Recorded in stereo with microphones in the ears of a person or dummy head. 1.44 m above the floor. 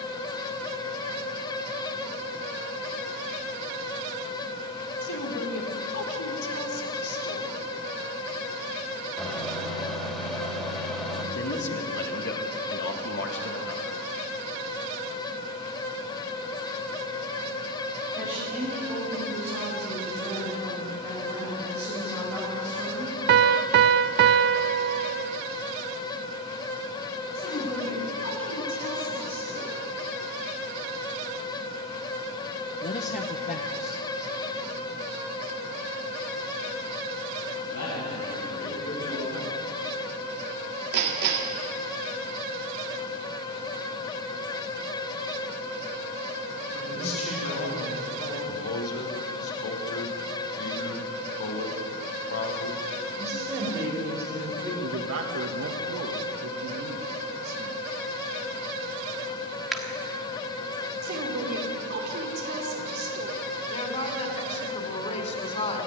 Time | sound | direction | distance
5.0 | a woman speaking | 80° left | 4 m
9.2 | a microwave | centre (ahead or behind) | 3 m
11.3 | a man speaking | 60° left (ahead or behind) | 3 m
18.1 | a woman speaking | 15° right (ahead or behind) | 8.5 m
23.3 | a piano | 55° right (ahead or behind) | 0.7 m
27.4 | a woman speaking | 65° left (ahead or behind) | 9.5 m
32.8 | a man speaking | 35° left (ahead or behind) | 1.6 m
37.7 | a man speaking | 75° left (ahead or behind) | 8.5 m
40.9 | hammering | 55° right (ahead or behind) | 2.0 m
46.7 | a man speaking | 75° left (ahead or behind) | 9.5 m
48.5 | a man speaking | 75° left (ahead or behind) | 5 m
53.2 | a woman speaking | 15° right (ahead or behind) | 5.5 m
54.8 | a man speaking | 75° right (ahead or behind) | 2 m
59.7 | a camera shutter | 5° right (ahead or behind) | 1.6 m
61.0 | a woman speaking | 55° right (ahead or behind) | 5 m
63.7 | a woman speaking | 35° left (ahead or behind) | 4.5 m